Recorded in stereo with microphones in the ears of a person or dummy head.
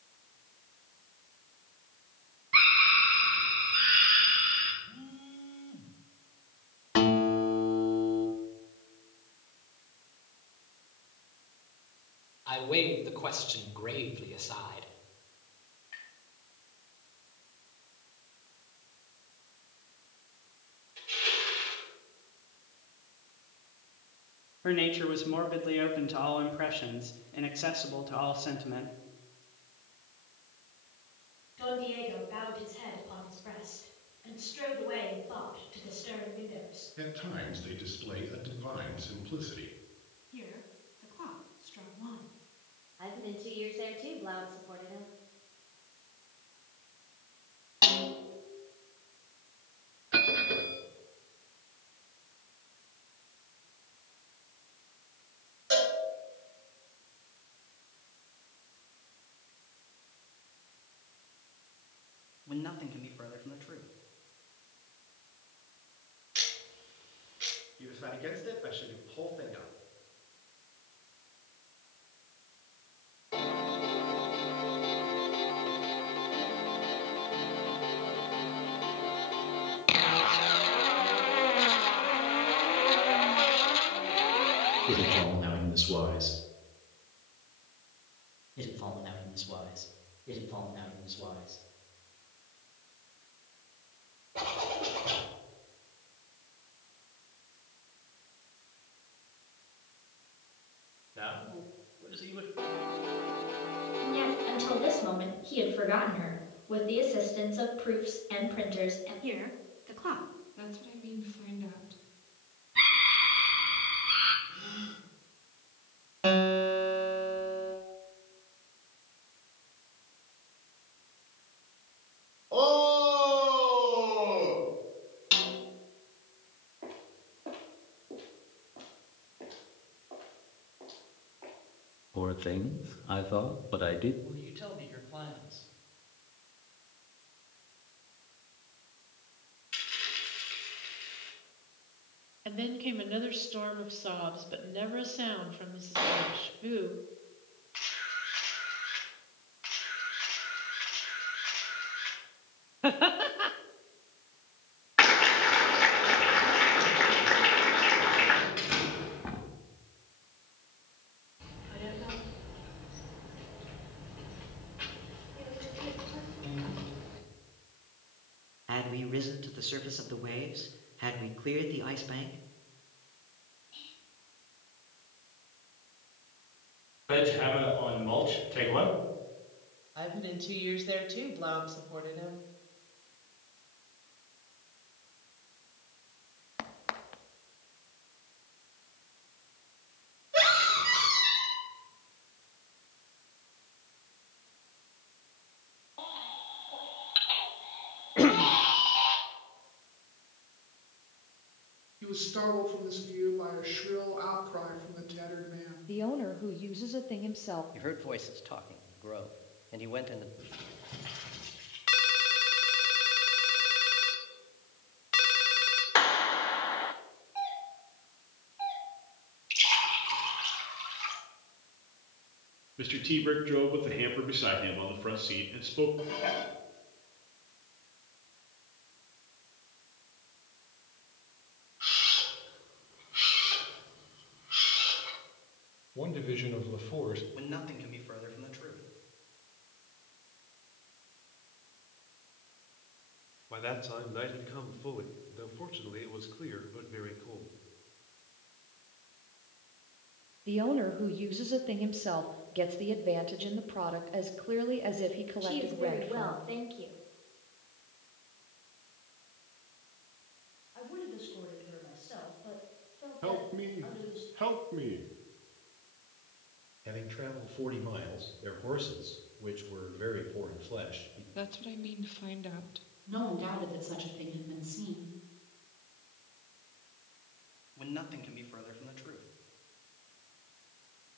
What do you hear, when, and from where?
2.5 s a scream: 75° right (ahead or behind), 1.0 m; by 4.7 s 35° right (ahead or behind), 1.2 m
4.8 s a phone buzzing: 10° right (ahead or behind), 3 m
7.0 s a guitar: 60° left (ahead or behind), 2 m
12.5 s a man speaking: 20° left (ahead or behind), 1.7 m
15.9 s tapping: 15° left (ahead or behind), 2.5 m
21.0 s crushing: 55° right (ahead or behind), 3.5 m
24.6 s a man speaking: 75° left (ahead or behind), 1.0 m
31.6 s a woman speaking: 50° left (ahead or behind), 4.5 m
37.0 s a man speaking: 90° right, 3.5 m
40.3 s a woman speaking: 80° left, 2.5 m
43.0 s a woman speaking: 30° right (ahead or behind), 1.0 m
47.8 s a snare drum: 30° right (ahead or behind), 3.5 m
50.1 s a bell: 75° right (ahead or behind), 0.6 m
55.7 s a cowbell: 75° right (ahead or behind), 3.5 m
62.5 s a man speaking: 15° left (ahead or behind), 0.8 m
66.3 s ticking: 65° right (ahead or behind), 1.5 m
67.8 s a man speaking: 5° right (ahead or behind), 3.5 m
73.3 s a piano: 25° left (ahead or behind), 2 m
79.9 s a zipper: 30° left (ahead or behind), 0.6 m
84.9 s a man speaking: 20° right (ahead or behind), 3 m
88.6 s a man speaking: 70° left (ahead or behind), 2.5 m
90.3 s a man speaking: 10° right (ahead or behind), 5 m
94.3 s a zipper: 60° right (ahead or behind), 3 m
101.2 s a man speaking: 25° right (ahead or behind), 3 m
102.6 s a piano: 20° right (ahead or behind), 1.7 m
104.0 s a woman speaking: 30° left (ahead or behind), 4.5 m
109.2 s a woman speaking: 60° right (ahead or behind), 1.1 m
110.6 s a woman speaking: 60° left (ahead or behind), 3.5 m
112.8 s a scream: 80° right, 3.5 m
114.4 s a gasp: 70° right (ahead or behind), 3 m
116.2 s a guitar: 40° right (ahead or behind), 1.2 m
122.5 s a shout: 30° right (ahead or behind), 2.5 m
125.3 s a snare drum: 55° left (ahead or behind), 4.5 m
126.8 s footsteps: 50° right (ahead or behind), 2.5 m; by 131.6 s 35° right (ahead or behind), 3.5 m
132.1 s a man speaking: 20° left (ahead or behind), 0.6 m
134.2 s a woman speaking: 20° right (ahead or behind), 3 m
139.7 s a dropped coin: centre (ahead or behind), 4 m
142.4 s a woman speaking: 45° right (ahead or behind), 0.8 m
145.9 s a gunshot: 25° right (ahead or behind), 0.6 m
147.7 s a camera shutter: 15° right (ahead or behind), 4.5 m
152.8 s laughter: 15° right (ahead or behind), 0.5 m
155.0 s a clap: 5° right (ahead or behind), 2 m
158.6 s a door slam: 10° right (ahead or behind), 1.2 m
161.4 s a child speaking: 15° right (ahead or behind), 2.5 m
166.4 s a piano: 20° right (ahead or behind), 2 m
168.7 s a man speaking: 70° right (ahead or behind), 1.0 m
173.7 s whispering: 30° left (ahead or behind), 1.9 m
177.1 s hammering: 45° left (ahead or behind), 5 m
179.9 s a woman speaking: 25° right (ahead or behind), 1.5 m
186.6 s a crack: 45° left (ahead or behind), 0.6 m
190.3 s a scream: 60° right (ahead or behind), 3 m
196.0 s a baby crying: 25° left (ahead or behind), 1.2 m
198.2 s a cough: 15° left (ahead or behind), 0.8 m
202.0 s a man speaking: 80° right, 2.5 m
205.9 s a woman speaking: 15° left (ahead or behind), 0.5 m
207.7 s a man speaking: 30° left (ahead or behind), 0.8 m
210.4 s crumpling: 25° right (ahead or behind), 4.5 m
211.9 s a ringtone: 35° left (ahead or behind), 0.7 m
215.9 s a clap: 15° left (ahead or behind), 0.8 m
217.3 s a doorbell: 20° right (ahead or behind), 2 m
219.5 s a splash: 55° right (ahead or behind), 2.5 m
222.8 s a man speaking: 60° right (ahead or behind), 1.0 m
226.0 s dishes clattering: 35° left (ahead or behind), 1.2 m
231.8 s a camera shutter: 20° right (ahead or behind), 5 m
235.9 s a man speaking: 30° left (ahead or behind), 1.3 m
237.3 s a man speaking: 40° left (ahead or behind), 2.5 m
243.5 s a man speaking: 10° left (ahead or behind), 1.2 m
250.5 s a woman speaking: 45° right (ahead or behind), 0.7 m
255.4 s a woman speaking: 30° right (ahead or behind), 1.2 m
260.8 s a woman speaking: 35° left (ahead or behind), 1.8 m
263.2 s a man speaking: 75° right (ahead or behind), 0.6 m
266.9 s a man speaking: 40° right (ahead or behind), 1.2 m
271.4 s a woman speaking: 40° left (ahead or behind), 0.8 m
273.1 s a woman speaking: 80° right, 4 m
277.8 s a man speaking: 25° left (ahead or behind), 1.2 m